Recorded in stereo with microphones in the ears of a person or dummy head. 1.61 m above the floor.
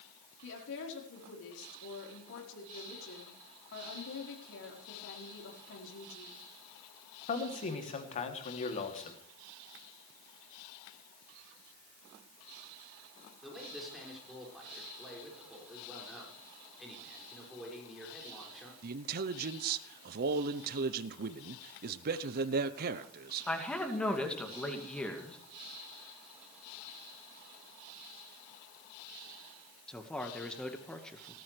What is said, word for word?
The affairs of the Buddhist or imported religion are under the care of the family of Kanjuji. Come and see me sometimes when you're lonesome. The way the Spanish bullfighters play with the bull is well known. Any man can avoid aiming your headlong shot. The intelligence of all intelligent women is better than their characters. I have noticed of late years. So far, there is no departure from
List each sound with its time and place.
0.4 s a woman speaking: 75° left (ahead or behind), 4.5 m
7.3 s a man speaking: 40° left (ahead or behind), 3 m
13.4 s a man speaking: 5° right (ahead or behind), 6 m
18.8 s a man speaking: 55° right (ahead or behind), 0.8 m
23.5 s a man speaking: 5° left (ahead or behind), 2.5 m
29.9 s a man speaking: 5° left (ahead or behind), 1.6 m